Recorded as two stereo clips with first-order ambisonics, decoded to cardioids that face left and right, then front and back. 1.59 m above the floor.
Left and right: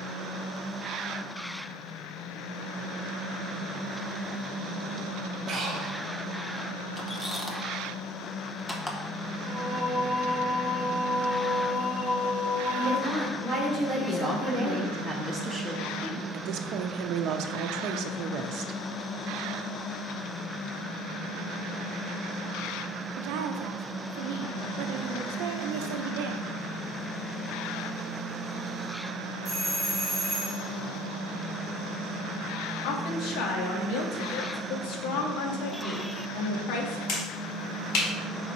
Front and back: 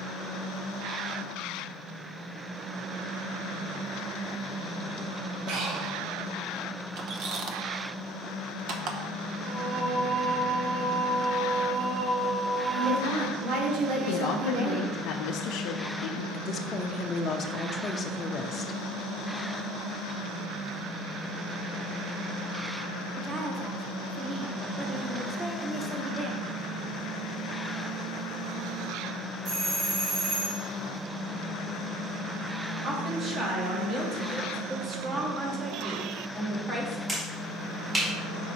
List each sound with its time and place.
5.5 s breathing: 145° right, 1.0 m
7.0 s a squeak: 165° left, 0.8 m
9.4 s singing: 170° right, 2.5 m
12.8 s a woman speaking: 150° right, 2.5 m
14.1 s a woman speaking: 5° left, 0.6 m
16.3 s a woman speaking: 65° right, 0.6 m
23.2 s a woman speaking: 105° right, 0.7 m
29.4 s a doorbell: 170° right, 1.8 m
32.8 s a woman speaking: 115° left, 1.3 m
37.1 s a finger snap: 110° left, 1.9 m